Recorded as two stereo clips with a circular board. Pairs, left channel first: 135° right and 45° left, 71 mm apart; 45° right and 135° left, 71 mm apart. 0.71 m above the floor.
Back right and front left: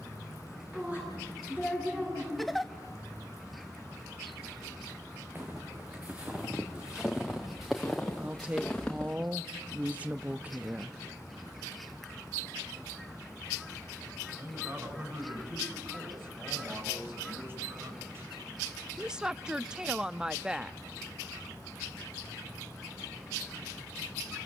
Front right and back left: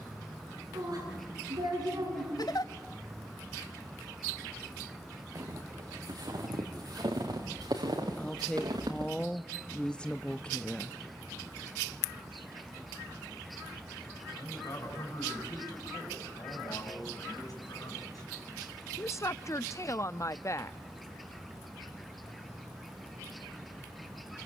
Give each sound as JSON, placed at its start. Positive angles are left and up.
{"t": 0.7, "sound": "a woman speaking", "azimuth_deg": 115, "distance_m": 9.0}
{"t": 2.4, "sound": "a giggle", "azimuth_deg": -45, "distance_m": 0.9}
{"t": 5.3, "sound": "footsteps", "azimuth_deg": 105, "distance_m": 4.5}
{"t": 8.2, "sound": "a woman speaking", "azimuth_deg": 10, "distance_m": 0.6}
{"t": 14.4, "sound": "a man speaking", "azimuth_deg": -10, "distance_m": 7.0}
{"t": 19.0, "sound": "a woman speaking", "azimuth_deg": -30, "distance_m": 0.6}